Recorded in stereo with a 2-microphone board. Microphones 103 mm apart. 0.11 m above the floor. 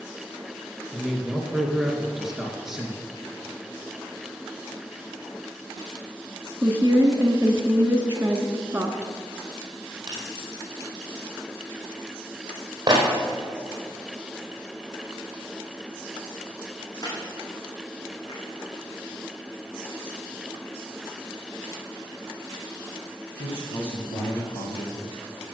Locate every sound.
0.9 s a man speaking: 5° right (ahead or behind), 1.7 m
6.6 s a woman speaking: 20° right (ahead or behind), 1.1 m
10.1 s keys jangling: 45° right (ahead or behind), 3.5 m
16.9 s crushing: 40° left (ahead or behind), 4.5 m
23.4 s a man speaking: 70° left (ahead or behind), 4.5 m